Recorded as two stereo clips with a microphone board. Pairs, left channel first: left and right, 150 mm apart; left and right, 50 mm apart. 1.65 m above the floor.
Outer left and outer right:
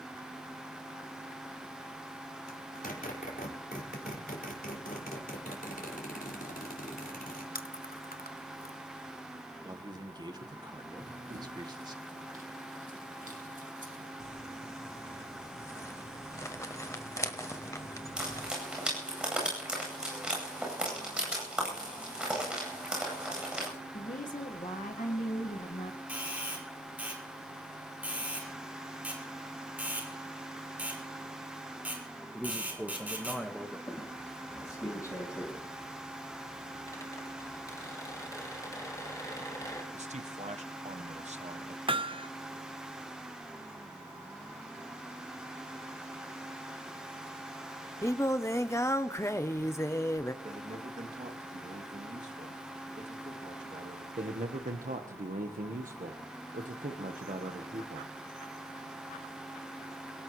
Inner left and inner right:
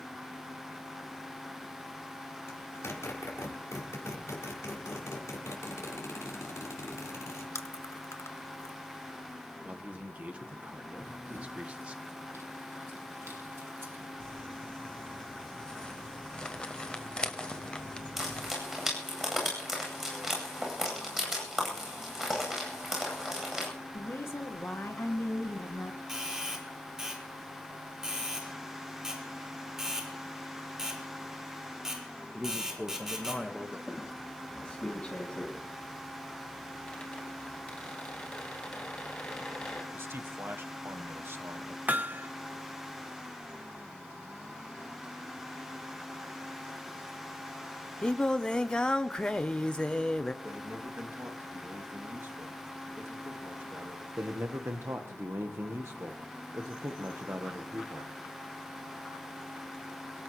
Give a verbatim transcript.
Please engage with the partner. Please reach this. It is, of course, undeniable that students are hurt. It's too flash on the side. People think I'm crazy. They've never been taught to do anything useful. They've never been taught to do anything useful. They can think much about other people.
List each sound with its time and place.
2.5 s a zipper: 75° left (ahead or behind), 5 m
7.5 s chewing: 85° left, 1.0 m
9.6 s a man speaking: 30° right (ahead or behind), 1.3 m
11.0 s running footsteps: 65° right (ahead or behind), 4 m; by 14.1 s 60° right (ahead or behind), 3 m
14.2 s crumpling: 20° left (ahead or behind), 1.6 m
18.2 s frying: 5° right (ahead or behind), 9.5 m
23.9 s a woman speaking: 60° left (ahead or behind), 1.5 m
26.1 s a doorbell: 10° right (ahead or behind), 4 m
32.3 s a man speaking: 5° right (ahead or behind), 1.3 m
33.9 s a squeak: 20° left (ahead or behind), 4 m
39.9 s a man speaking: 50° right (ahead or behind), 1.0 m
41.9 s hammering: 35° right (ahead or behind), 0.8 m
48.0 s singing: 20° left (ahead or behind), 0.6 m
50.4 s a man speaking: 55° right (ahead or behind), 2.5 m
54.2 s a man speaking: 65° right (ahead or behind), 1.1 m